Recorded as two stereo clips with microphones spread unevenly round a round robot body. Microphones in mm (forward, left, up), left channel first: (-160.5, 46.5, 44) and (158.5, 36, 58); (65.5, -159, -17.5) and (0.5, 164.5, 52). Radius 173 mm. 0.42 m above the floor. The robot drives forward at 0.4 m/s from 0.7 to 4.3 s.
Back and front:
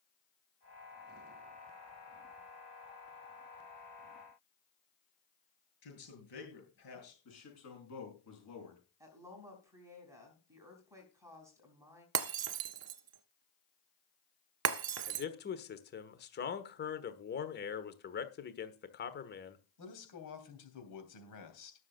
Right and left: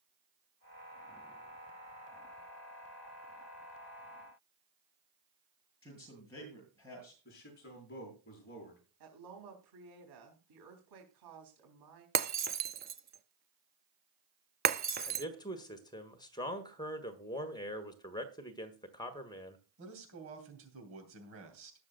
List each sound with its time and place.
5.8 s a man speaking: 160° right, 7.5 m
7.2 s a man speaking: 140° right, 6 m
9.0 s a woman speaking: 80° left, 4 m
12.2 s breaking glass: 45° left, 0.9 m
15.1 s a man speaking: 140° right, 1.3 m
19.8 s a man speaking: 160° left, 3 m